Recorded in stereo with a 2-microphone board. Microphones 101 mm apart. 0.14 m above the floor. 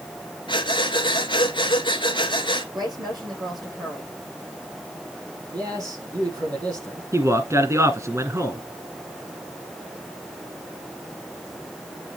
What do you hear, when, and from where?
0.5 s breathing: 50° left (ahead or behind), 1.5 m
2.7 s a woman speaking: 40° right (ahead or behind), 6 m
5.5 s a man speaking: 35° right (ahead or behind), 5.5 m
7.1 s a man speaking: 25° right (ahead or behind), 1.4 m